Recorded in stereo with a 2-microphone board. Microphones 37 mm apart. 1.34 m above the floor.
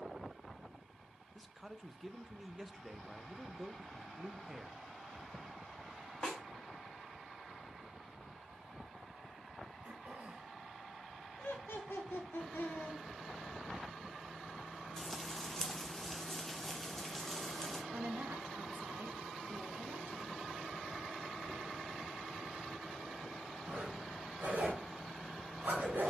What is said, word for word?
This cottage was given to me yesterday by a little goat with blue hair. When a gnat comes out, you know what?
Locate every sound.
1.4 s a man speaking: 5° right (ahead or behind), 0.6 m
6.2 s a snare drum: 20° left (ahead or behind), 2.0 m
9.8 s throat clearing: 45° right (ahead or behind), 1.4 m
11.4 s laughter: 80° left, 1.4 m
15.0 s frying: 10° left (ahead or behind), 1.0 m
17.9 s a woman speaking: 90° right, 1.1 m
23.6 s a zipper: 75° right (ahead or behind), 1.6 m